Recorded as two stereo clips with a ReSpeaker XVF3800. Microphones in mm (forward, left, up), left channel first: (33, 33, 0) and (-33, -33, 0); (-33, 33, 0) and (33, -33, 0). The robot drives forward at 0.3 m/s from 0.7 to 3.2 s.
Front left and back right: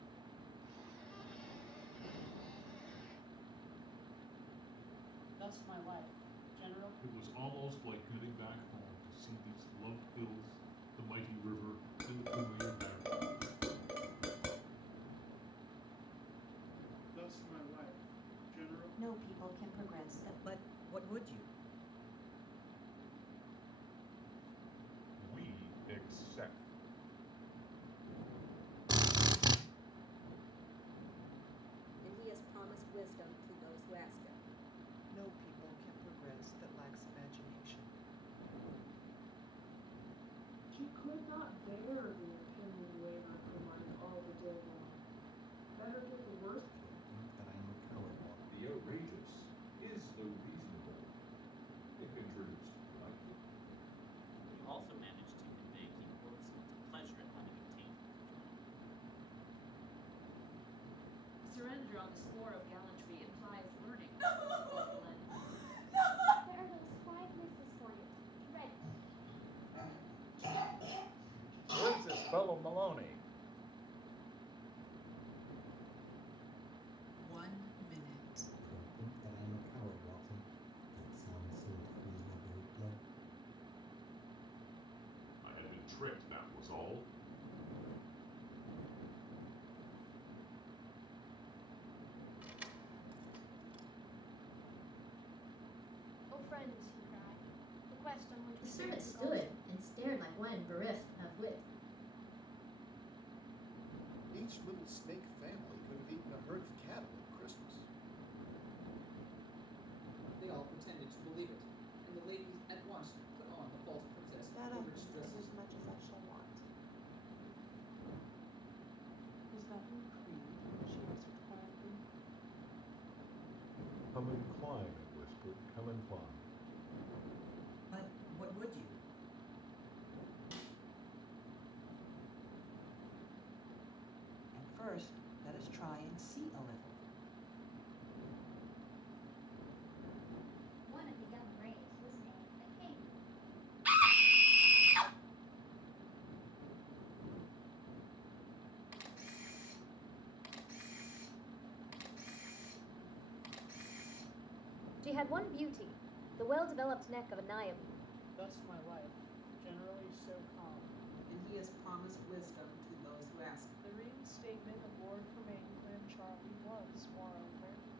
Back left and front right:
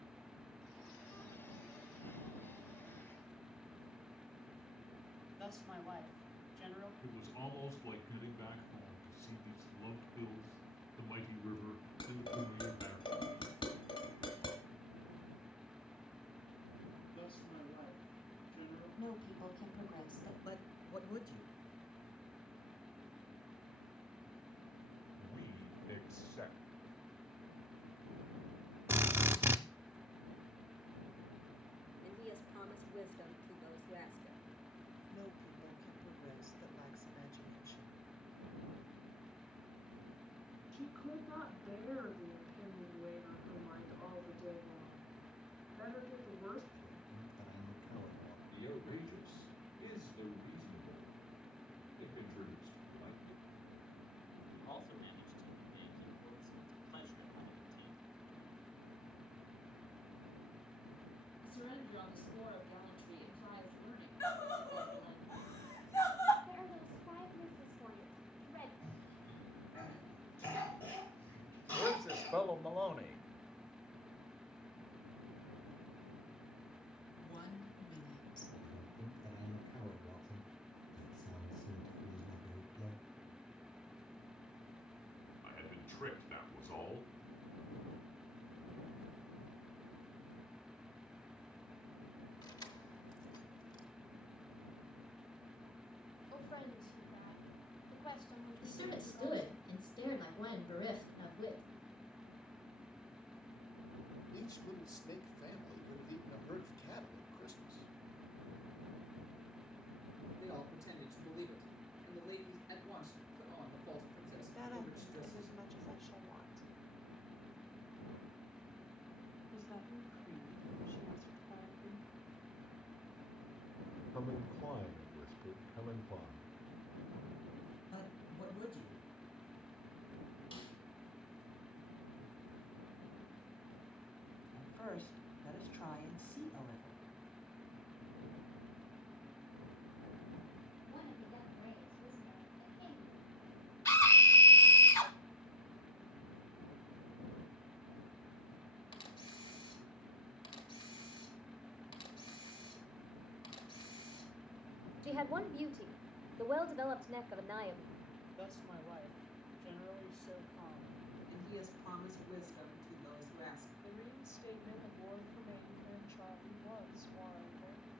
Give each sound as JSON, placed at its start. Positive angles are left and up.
{"t": 5.4, "sound": "a man speaking", "azimuth_deg": -135, "distance_m": 2.5}
{"t": 7.0, "sound": "a man speaking", "azimuth_deg": -170, "distance_m": 3.0}
{"t": 12.0, "sound": "dishes clattering", "azimuth_deg": 155, "distance_m": 2.5}
{"t": 17.1, "sound": "a man speaking", "azimuth_deg": 140, "distance_m": 5.0}
{"t": 19.0, "sound": "a woman speaking", "azimuth_deg": 155, "distance_m": 3.0}
{"t": 20.4, "sound": "a man speaking", "azimuth_deg": 120, "distance_m": 1.3}
{"t": 25.2, "sound": "a man speaking", "azimuth_deg": 165, "distance_m": 1.8}
{"t": 28.9, "sound": "a drill", "azimuth_deg": -105, "distance_m": 0.5}
{"t": 32.0, "sound": "a woman speaking", "azimuth_deg": -165, "distance_m": 1.6}
{"t": 35.1, "sound": "a woman speaking", "azimuth_deg": 120, "distance_m": 1.4}
{"t": 40.7, "sound": "a woman speaking", "azimuth_deg": -135, "distance_m": 4.0}
{"t": 46.7, "sound": "a man speaking", "azimuth_deg": 165, "distance_m": 2.0}
{"t": 48.5, "sound": "a man speaking", "azimuth_deg": 180, "distance_m": 6.0}
{"t": 54.5, "sound": "a man speaking", "azimuth_deg": 140, "distance_m": 1.7}
{"t": 61.4, "sound": "a woman speaking", "azimuth_deg": 145, "distance_m": 5.0}
{"t": 64.2, "sound": "a scream", "azimuth_deg": -170, "distance_m": 2.5}
{"t": 66.5, "sound": "a woman speaking", "azimuth_deg": -160, "distance_m": 1.3}
{"t": 68.8, "sound": "a cough", "azimuth_deg": -155, "distance_m": 7.0}
{"t": 71.7, "sound": "a man speaking", "azimuth_deg": -140, "distance_m": 1.5}
{"t": 77.2, "sound": "a woman speaking", "azimuth_deg": 140, "distance_m": 2.0}
{"t": 78.6, "sound": "a man speaking", "azimuth_deg": 180, "distance_m": 6.5}
{"t": 85.4, "sound": "a man speaking", "azimuth_deg": -160, "distance_m": 3.0}
{"t": 92.4, "sound": "keys jangling", "azimuth_deg": 155, "distance_m": 1.0}
{"t": 96.3, "sound": "a woman speaking", "azimuth_deg": 155, "distance_m": 2.5}
{"t": 98.6, "sound": "a woman speaking", "azimuth_deg": 170, "distance_m": 4.0}
{"t": 104.3, "sound": "a man speaking", "azimuth_deg": 165, "distance_m": 1.3}
{"t": 110.4, "sound": "a man speaking", "azimuth_deg": -170, "distance_m": 4.5}
{"t": 114.5, "sound": "a woman speaking", "azimuth_deg": -140, "distance_m": 1.5}
{"t": 119.5, "sound": "a woman speaking", "azimuth_deg": -170, "distance_m": 1.9}
{"t": 124.1, "sound": "a man speaking", "azimuth_deg": -175, "distance_m": 1.8}
{"t": 127.9, "sound": "a man speaking", "azimuth_deg": 150, "distance_m": 4.0}
{"t": 130.5, "sound": "a snare drum", "azimuth_deg": 155, "distance_m": 2.5}
{"t": 134.5, "sound": "a woman speaking", "azimuth_deg": 140, "distance_m": 1.3}
{"t": 140.8, "sound": "a woman speaking", "azimuth_deg": 150, "distance_m": 3.0}
{"t": 143.8, "sound": "a scream", "azimuth_deg": 165, "distance_m": 1.1}
{"t": 148.9, "sound": "a camera shutter", "azimuth_deg": 155, "distance_m": 1.7}
{"t": 155.0, "sound": "a woman speaking", "azimuth_deg": -80, "distance_m": 0.8}
{"t": 158.4, "sound": "a man speaking", "azimuth_deg": -155, "distance_m": 1.3}
{"t": 161.3, "sound": "a woman speaking", "azimuth_deg": 180, "distance_m": 3.0}
{"t": 163.8, "sound": "a woman speaking", "azimuth_deg": 160, "distance_m": 1.5}